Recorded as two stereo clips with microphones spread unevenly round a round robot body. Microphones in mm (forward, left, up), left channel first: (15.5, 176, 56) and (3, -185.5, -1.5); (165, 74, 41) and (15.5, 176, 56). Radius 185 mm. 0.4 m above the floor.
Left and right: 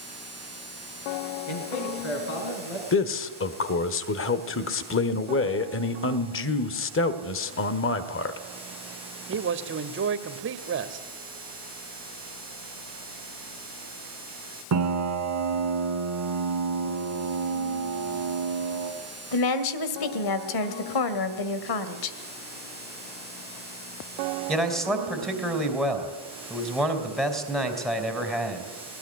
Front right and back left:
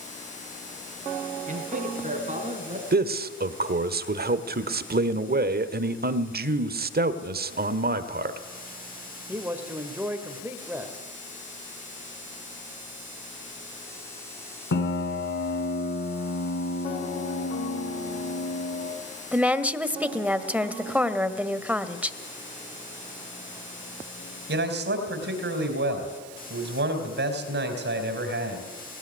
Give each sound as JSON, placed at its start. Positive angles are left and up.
{"t": 1.5, "sound": "a man speaking", "azimuth_deg": 100, "distance_m": 5.0}
{"t": 2.9, "sound": "a man speaking", "azimuth_deg": 145, "distance_m": 1.5}
{"t": 9.3, "sound": "a man speaking", "azimuth_deg": -130, "distance_m": 1.7}
{"t": 14.7, "sound": "a piano", "azimuth_deg": -50, "distance_m": 4.5}
{"t": 19.3, "sound": "a woman speaking", "azimuth_deg": 60, "distance_m": 2.0}
{"t": 24.5, "sound": "a man speaking", "azimuth_deg": 180, "distance_m": 3.0}